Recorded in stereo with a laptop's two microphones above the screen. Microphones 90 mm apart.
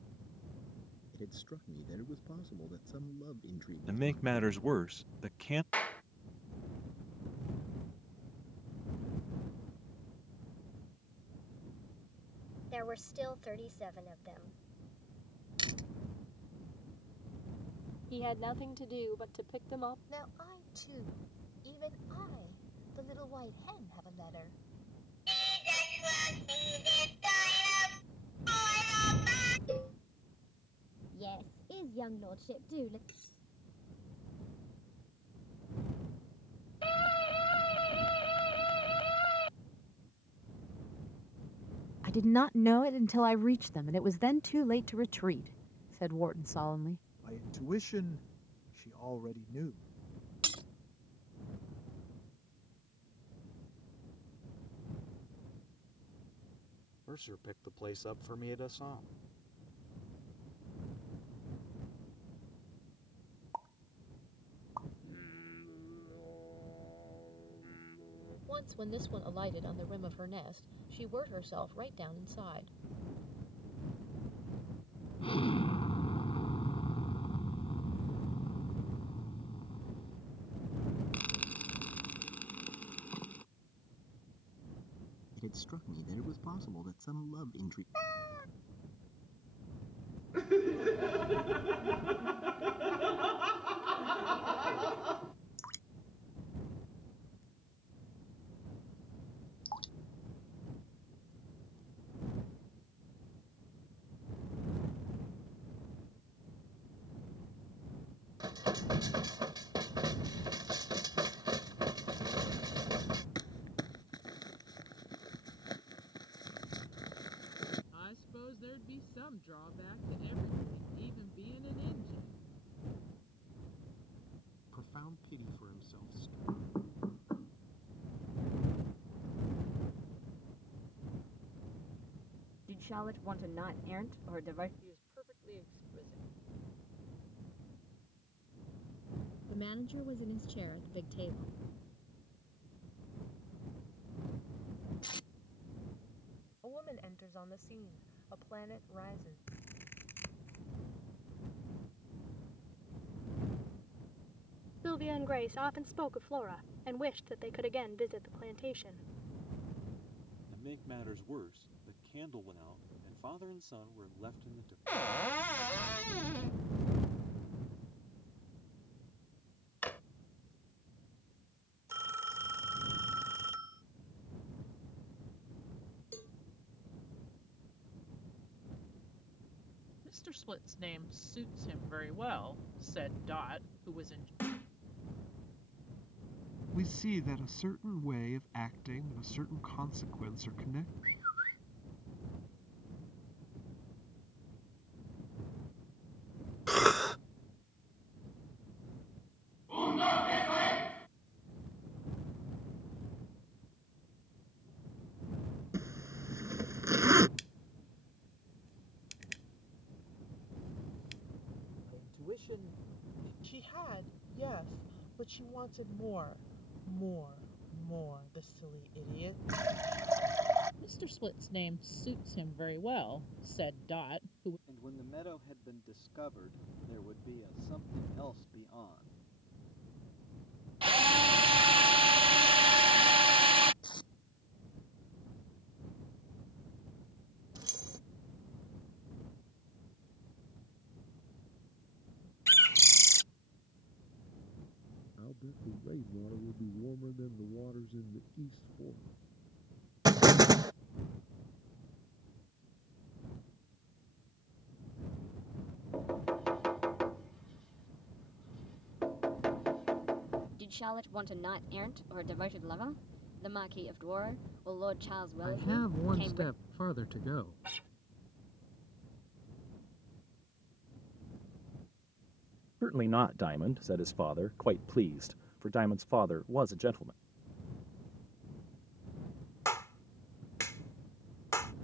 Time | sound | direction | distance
1.1 | a man speaking | 50° left (ahead or behind) | ?
3.9 | a man speaking | 5° right (ahead or behind) | ?
5.7 | a clap | 15° left (ahead or behind) | ?
12.7 | a woman speaking | 5° right (ahead or behind) | ?
15.6 | chewing | 65° right (ahead or behind) | ?
18.1 | a woman speaking | 70° left (ahead or behind) | ?
20.1 | a woman speaking | 40° left (ahead or behind) | ?
25.3 | singing | centre (ahead or behind) | ?
29.7 | a cowbell | 15° left (ahead or behind) | ?
31.1 | a woman speaking | 70° left (ahead or behind) | ?
33.1 | cutlery clinking | 80° left | ?
36.8 | a scream | 75° left (ahead or behind) | ?
42.0 | a woman speaking | 25° left (ahead or behind) | ?
47.2 | a man speaking | 35° left (ahead or behind) | ?
50.4 | breaking glass | 65° right (ahead or behind) | ?
57.1 | a man speaking | 65° left (ahead or behind) | ?
63.5 | a pop | 35° right (ahead or behind) | ?
65.0 | singing | 60° left (ahead or behind) | ?
68.5 | a woman speaking | 80° right | ?
75.2 | an explosion | 85° left | ?
81.1 | frying | 15° left (ahead or behind) | ?
85.4 | a man speaking | 50° left (ahead or behind) | ?
87.9 | a cat meowing | 40° left (ahead or behind) | ?
90.3 | laughter | 5° right (ahead or behind) | ?
95.6 | dripping | 30° left (ahead or behind) | ?
99.7 | dripping | 75° left (ahead or behind) | ?
108.4 | dishes clattering | 50° right (ahead or behind) | ?
113.3 | crumpling | 45° left (ahead or behind) | ?
117.9 | a woman speaking | 70° left (ahead or behind) | ?
124.7 | a man speaking | 65° left (ahead or behind) | ?
126.5 | knocking | 40° left (ahead or behind) | ?
132.7 | a woman speaking | 30° right (ahead or behind) | ?
134.8 | a woman speaking | 20° right (ahead or behind) | ?
139.5 | a woman speaking | 80° left | ?
145.0 | tape being pulled | 60° left (ahead or behind) | ?
146.6 | a woman speaking | 30° left (ahead or behind) | ?
149.5 | scissors | 20° left (ahead or behind) | ?
154.8 | a woman speaking | 15° right (ahead or behind) | ?
160.5 | a man speaking | 70° right (ahead or behind) | ?
164.9 | a cupboard door | 20° left (ahead or behind) | ?
169.8 | a drawer | 20° left (ahead or behind) | ?
171.9 | a phone ringing | 30° right (ahead or behind) | ?
176.1 | a cowbell | 20° left (ahead or behind) | ?
180.1 | a woman speaking | 10° right (ahead or behind) | ?
184.4 | a snare drum | 20° left (ahead or behind) | ?
186.7 | a man speaking | 10° left (ahead or behind) | ?
191.0 | a bird | 55° right (ahead or behind) | ?
196.7 | a cough | centre (ahead or behind) | ?
199.7 | a shout | 15° left (ahead or behind) | ?
205.7 | a zipper | 35° right (ahead or behind) | ?
207.4 | a crack | centre (ahead or behind) | ?
211.9 | a man speaking | 75° right (ahead or behind) | ?
213.4 | a woman speaking | 85° left | ?
219.5 | a running tap | 35° right (ahead or behind) | ?
220.8 | a woman speaking | 70° left (ahead or behind) | ?
224.7 | a man speaking | 70° left (ahead or behind) | ?
230.8 | a drill | 75° right (ahead or behind) | ?
233.8 | tape being pulled | 60° left (ahead or behind) | ?
237.6 | keys jangling | 45° right (ahead or behind) | ?
242.5 | a bird | 30° left (ahead or behind) | ?
245.2 | a man speaking | 80° left | ?
250.1 | an explosion | 45° right (ahead or behind) | ?
255.9 | knocking | 10° left (ahead or behind) | ?
260.6 | a woman speaking | 65° right (ahead or behind) | ?
265.4 | a man speaking | 60° left (ahead or behind) | ?
267.6 | a guitar | 20° right (ahead or behind) | ?
272.8 | a man speaking | 30° right (ahead or behind) | ?
279.6 | a clap | 35° left (ahead or behind) | ?